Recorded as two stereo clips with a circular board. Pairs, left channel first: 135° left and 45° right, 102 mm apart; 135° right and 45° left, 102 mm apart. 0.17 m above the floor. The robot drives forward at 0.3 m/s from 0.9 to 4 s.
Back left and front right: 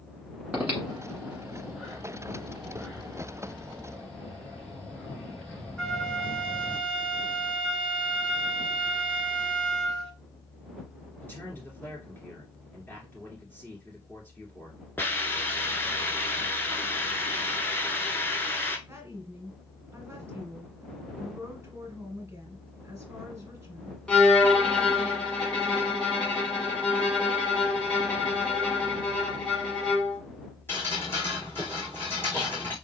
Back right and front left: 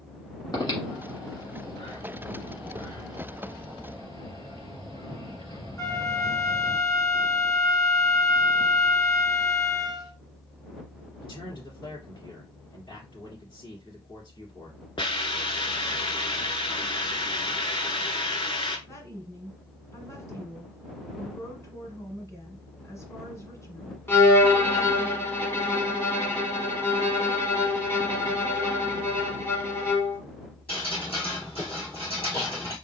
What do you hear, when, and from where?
0.5 s breathing: 115° right, 1.5 m; by 6.8 s 145° right, 2 m
5.8 s a flute: 140° right, 1.4 m
11.2 s a man speaking: 160° right, 2.5 m
15.0 s a hiss: 160° right, 0.6 m
18.9 s a woman speaking: 95° right, 1.5 m
24.1 s a violin: 160° right, 1.0 m
30.7 s dripping: 155° right, 2.5 m